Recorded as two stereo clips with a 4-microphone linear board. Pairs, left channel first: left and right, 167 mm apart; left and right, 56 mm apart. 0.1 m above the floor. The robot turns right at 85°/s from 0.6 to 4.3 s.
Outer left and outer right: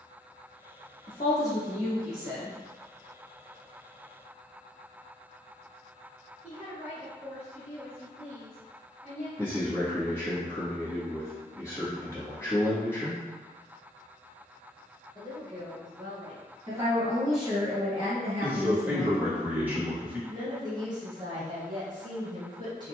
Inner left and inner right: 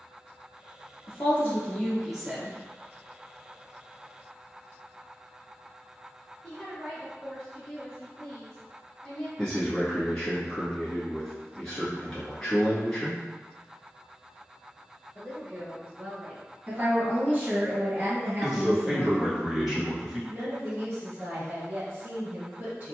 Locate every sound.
1.1 s a woman speaking: 95° left, 1.3 m; by 2.6 s 135° right, 1.3 m
6.4 s a woman speaking: 10° left (ahead or behind), 1.4 m
9.4 s a man speaking: 15° left (ahead or behind), 1.1 m
15.2 s a woman speaking: 25° right (ahead or behind), 1.4 m
16.7 s a woman speaking: 25° right (ahead or behind), 1.6 m
18.4 s a man speaking: 10° right (ahead or behind), 1.1 m
20.3 s a woman speaking: 30° right (ahead or behind), 2.0 m